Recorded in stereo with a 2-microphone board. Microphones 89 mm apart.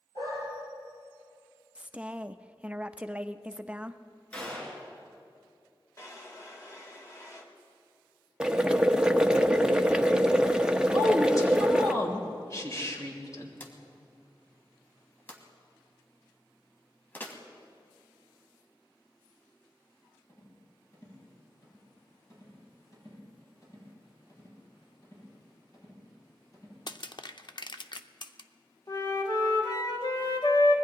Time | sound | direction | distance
0.1 | a dog barking | 75° left (ahead or behind) | 8 m
1.8 | a woman speaking | 15° right (ahead or behind) | 0.5 m
4.3 | a gunshot | 15° left (ahead or behind) | 3.5 m
6.0 | a drawer | 35° left (ahead or behind) | 1.6 m
8.4 | boiling | 10° right (ahead or behind) | 0.7 m
10.9 | a woman speaking | 40° left (ahead or behind) | 3 m
13.6 | a drawer | 20° left (ahead or behind) | 1.9 m
20.3 | a rattle | 40° left (ahead or behind) | 7.5 m
26.9 | crushing | 55° left (ahead or behind) | 0.5 m
28.9 | a flute | 55° left (ahead or behind) | 1.7 m